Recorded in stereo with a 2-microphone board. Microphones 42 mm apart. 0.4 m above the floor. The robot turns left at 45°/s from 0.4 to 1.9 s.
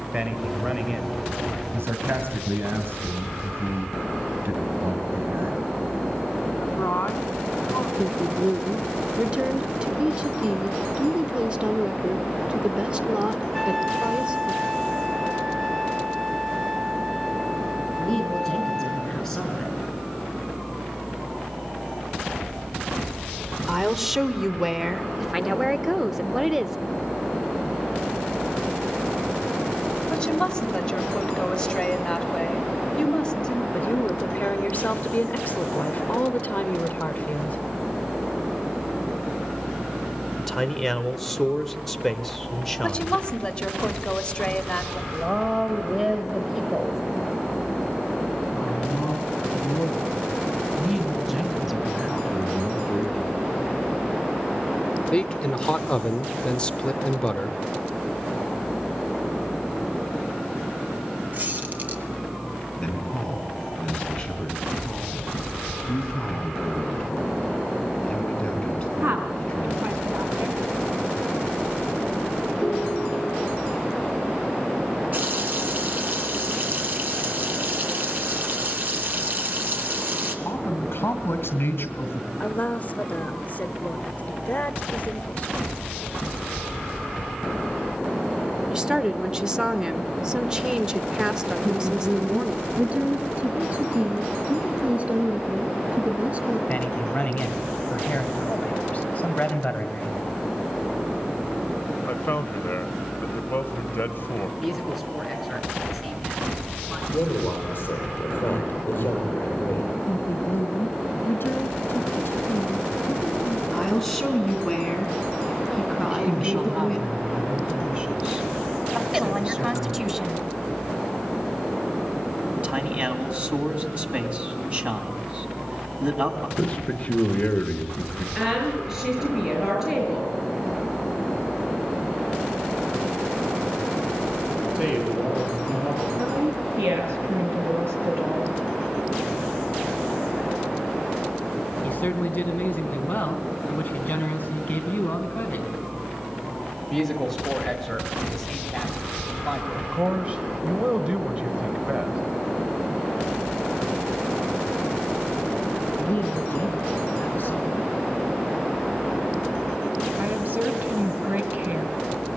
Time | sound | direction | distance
0.1 | a man speaking | 145° right | 2 m
1.7 | a man speaking | 65° right (ahead or behind) | 3 m
6.6 | a woman speaking | 60° left (ahead or behind) | 3.5 m
8.0 | a woman speaking | 25° right (ahead or behind) | 0.9 m
13.5 | a flute | 5° right (ahead or behind) | 1.4 m
18.0 | a woman speaking | 10° left (ahead or behind) | 6 m
23.7 | a woman speaking | 5° right (ahead or behind) | 1.3 m
25.2 | a woman speaking | 10° right (ahead or behind) | 0.8 m
30.1 | a woman speaking | 20° left (ahead or behind) | 1.7 m
33.7 | a woman speaking | 40° left (ahead or behind) | 1.0 m
40.4 | a man speaking | 5° left (ahead or behind) | 1.0 m
42.8 | a woman speaking | 25° left (ahead or behind) | 1.7 m
45.1 | a woman speaking | 10° right (ahead or behind) | 1.5 m
48.5 | a man speaking | 35° left (ahead or behind) | 4 m
50.8 | a woman speaking | 10° right (ahead or behind) | 3 m
52.3 | a man speaking | 5° right (ahead or behind) | 4 m
55.1 | a man speaking | 25° left (ahead or behind) | 0.8 m
61.3 | a squeak | 40° right (ahead or behind) | 2.5 m
62.8 | a man speaking | 20° left (ahead or behind) | 5.5 m
69.0 | a woman speaking | 65° right (ahead or behind) | 4.5 m
72.6 | a ringtone | 10° left (ahead or behind) | 1.8 m
75.1 | a running tap | 45° right (ahead or behind) | 3 m
80.5 | a man speaking | 65° left (ahead or behind) | 2.5 m
82.4 | a woman speaking | 40° left (ahead or behind) | 1.0 m
88.7 | a woman speaking | 20° right (ahead or behind) | 1.1 m
91.6 | a woman speaking | 35° right (ahead or behind) | 7 m
96.7 | a man speaking | 35° left (ahead or behind) | 2.5 m
102.1 | a man speaking | 55° left (ahead or behind) | 1.4 m
104.6 | a woman speaking | 5° right (ahead or behind) | 4 m
107.1 | a man speaking | 50° left (ahead or behind) | 9 m
110.0 | a woman speaking | 55° left (ahead or behind) | 2 m
113.7 | a woman speaking | 5° left (ahead or behind) | 4 m
116.0 | a woman speaking | 30° right (ahead or behind) | 3.5 m
119.0 | a woman speaking | 10° right (ahead or behind) | 2.5 m
122.6 | a man speaking | 30° right (ahead or behind) | 3 m
126.6 | a man speaking | 30° left (ahead or behind) | 1.6 m
128.3 | a woman speaking | 10° right (ahead or behind) | 7.5 m
134.8 | a man speaking | 25° right (ahead or behind) | 9 m
136.2 | a woman speaking | 75° right (ahead or behind) | 7 m
141.8 | a man speaking | 40° left (ahead or behind) | 3.5 m
146.9 | a woman speaking | 5° left (ahead or behind) | 1.9 m
149.8 | a man speaking | 30° right (ahead or behind) | 2 m
156.0 | a woman speaking | 40° left (ahead or behind) | 4.5 m
160.2 | a woman speaking | 45° right (ahead or behind) | 2.5 m